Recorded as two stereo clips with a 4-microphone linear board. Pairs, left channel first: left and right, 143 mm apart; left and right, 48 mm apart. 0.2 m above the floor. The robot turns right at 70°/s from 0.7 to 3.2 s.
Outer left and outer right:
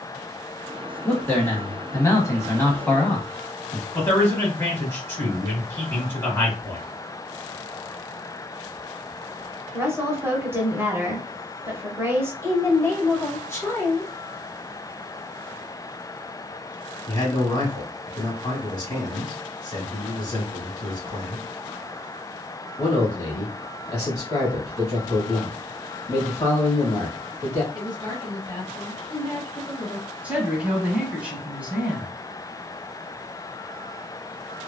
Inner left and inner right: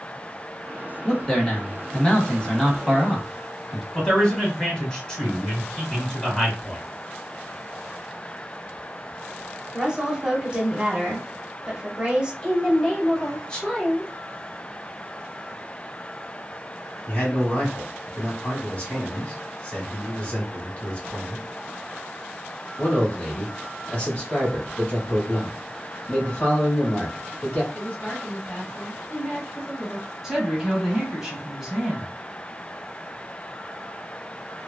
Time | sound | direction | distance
1.1 | a man speaking | 5° left (ahead or behind) | 1.0 m
3.9 | a man speaking | 20° left (ahead or behind) | 1.5 m
9.7 | a woman speaking | 15° right (ahead or behind) | 1.1 m
12.4 | a woman speaking | 20° left (ahead or behind) | 1.3 m
17.1 | a man speaking | 30° left (ahead or behind) | 1.8 m
22.8 | a man speaking | 30° left (ahead or behind) | 1.8 m
27.7 | a woman speaking | 30° left (ahead or behind) | 1.2 m
30.2 | a woman speaking | 10° right (ahead or behind) | 1.5 m